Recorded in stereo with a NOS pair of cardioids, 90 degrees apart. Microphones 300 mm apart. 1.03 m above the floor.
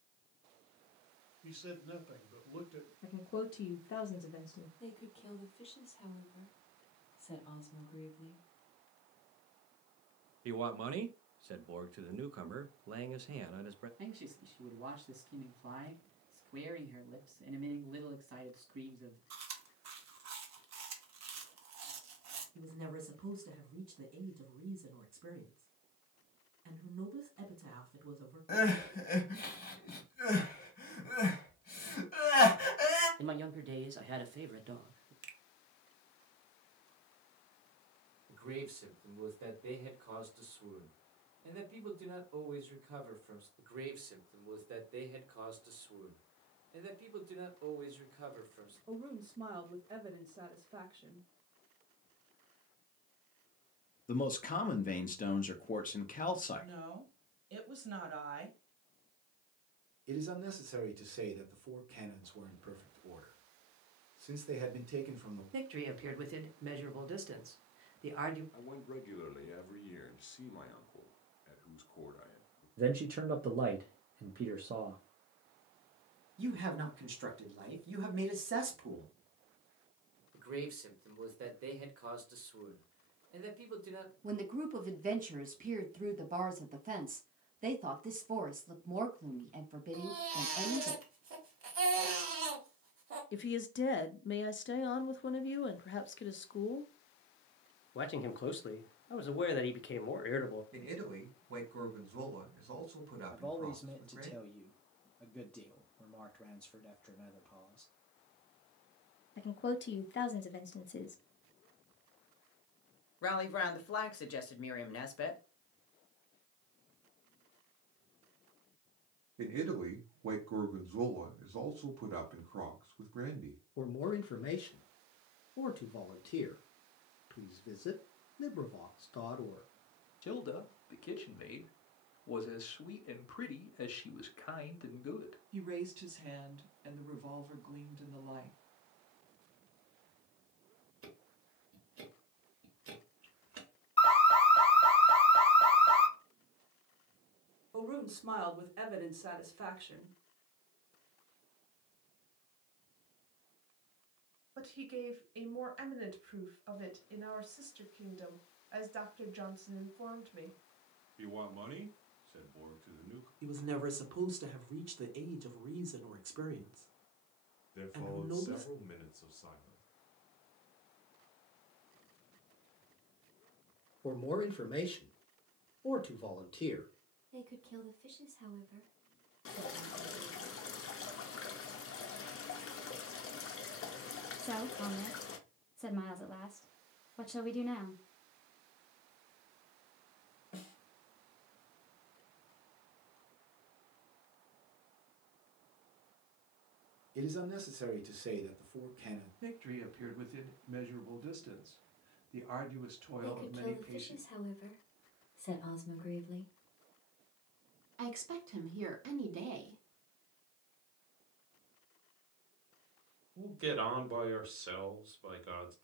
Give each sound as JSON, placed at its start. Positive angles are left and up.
{"t": 1.4, "sound": "a man speaking", "azimuth_deg": -45, "distance_m": 1.2}
{"t": 3.0, "sound": "a woman speaking", "azimuth_deg": 50, "distance_m": 0.6}
{"t": 4.8, "sound": "a woman speaking", "azimuth_deg": 20, "distance_m": 1.0}
{"t": 10.4, "sound": "a man speaking", "azimuth_deg": -55, "distance_m": 0.6}
{"t": 14.0, "sound": "a man speaking", "azimuth_deg": -50, "distance_m": 1.6}
{"t": 19.3, "sound": "chewing", "azimuth_deg": -60, "distance_m": 0.9}
{"t": 22.6, "sound": "a woman speaking", "azimuth_deg": -50, "distance_m": 1.6}
{"t": 28.5, "sound": "crying", "azimuth_deg": 30, "distance_m": 1.1}
{"t": 33.2, "sound": "a man speaking", "azimuth_deg": -40, "distance_m": 0.9}
{"t": 35.2, "sound": "a finger snap", "azimuth_deg": -35, "distance_m": 0.6}
{"t": 38.3, "sound": "a man speaking", "azimuth_deg": -65, "distance_m": 1.3}
{"t": 43.6, "sound": "a man speaking", "azimuth_deg": -55, "distance_m": 1.2}
{"t": 48.9, "sound": "a woman speaking", "azimuth_deg": -25, "distance_m": 1.0}
{"t": 54.1, "sound": "a man speaking", "azimuth_deg": 30, "distance_m": 0.5}
{"t": 56.6, "sound": "a woman speaking", "azimuth_deg": -55, "distance_m": 1.5}
{"t": 60.1, "sound": "a man speaking", "azimuth_deg": -60, "distance_m": 1.2}
{"t": 65.5, "sound": "a man speaking", "azimuth_deg": -50, "distance_m": 1.0}
{"t": 68.5, "sound": "a man speaking", "azimuth_deg": 40, "distance_m": 0.8}
{"t": 72.8, "sound": "a man speaking", "azimuth_deg": -30, "distance_m": 0.6}
{"t": 76.4, "sound": "a man speaking", "azimuth_deg": -40, "distance_m": 1.3}
{"t": 80.3, "sound": "a man speaking", "azimuth_deg": -50, "distance_m": 1.2}
{"t": 84.2, "sound": "a woman speaking", "azimuth_deg": -30, "distance_m": 1.1}
{"t": 89.9, "sound": "a baby crying", "azimuth_deg": -45, "distance_m": 1.3}
{"t": 93.3, "sound": "a woman speaking", "azimuth_deg": 40, "distance_m": 0.6}
{"t": 98.0, "sound": "a man speaking", "azimuth_deg": 40, "distance_m": 0.6}
{"t": 100.7, "sound": "a man speaking", "azimuth_deg": -45, "distance_m": 1.4}
{"t": 103.3, "sound": "a man speaking", "azimuth_deg": 5, "distance_m": 0.6}
{"t": 109.4, "sound": "a woman speaking", "azimuth_deg": 40, "distance_m": 0.6}
{"t": 113.2, "sound": "a woman speaking", "azimuth_deg": 55, "distance_m": 0.8}
{"t": 119.4, "sound": "a man speaking", "azimuth_deg": -55, "distance_m": 0.9}
{"t": 123.8, "sound": "a man speaking", "azimuth_deg": 60, "distance_m": 0.5}
{"t": 130.2, "sound": "a man speaking", "azimuth_deg": 50, "distance_m": 0.9}
{"t": 135.5, "sound": "a woman speaking", "azimuth_deg": -55, "distance_m": 1.6}
{"t": 141.0, "sound": "ticking", "azimuth_deg": -45, "distance_m": 1.2}
{"t": 144.0, "sound": "an alarm", "azimuth_deg": 20, "distance_m": 0.7}
{"t": 147.7, "sound": "a woman speaking", "azimuth_deg": -60, "distance_m": 1.3}
{"t": 154.6, "sound": "a woman speaking", "azimuth_deg": -50, "distance_m": 1.5}
{"t": 161.2, "sound": "a man speaking", "azimuth_deg": -50, "distance_m": 0.9}
{"t": 163.4, "sound": "a woman speaking", "azimuth_deg": -55, "distance_m": 1.1}
{"t": 167.8, "sound": "a man speaking", "azimuth_deg": 50, "distance_m": 1.1}
{"t": 174.0, "sound": "a man speaking", "azimuth_deg": 20, "distance_m": 0.9}
{"t": 177.3, "sound": "a woman speaking", "azimuth_deg": -55, "distance_m": 1.5}
{"t": 179.4, "sound": "dripping", "azimuth_deg": 45, "distance_m": 0.6}
{"t": 184.4, "sound": "a woman speaking", "azimuth_deg": 0, "distance_m": 0.6}
{"t": 190.5, "sound": "a snare drum", "azimuth_deg": 30, "distance_m": 1.1}
{"t": 197.2, "sound": "a man speaking", "azimuth_deg": -50, "distance_m": 1.1}
{"t": 199.4, "sound": "a man speaking", "azimuth_deg": -55, "distance_m": 0.9}
{"t": 203.2, "sound": "a woman speaking", "azimuth_deg": 35, "distance_m": 1.0}
{"t": 208.0, "sound": "a woman speaking", "azimuth_deg": -60, "distance_m": 1.0}
{"t": 213.4, "sound": "a man speaking", "azimuth_deg": -50, "distance_m": 1.2}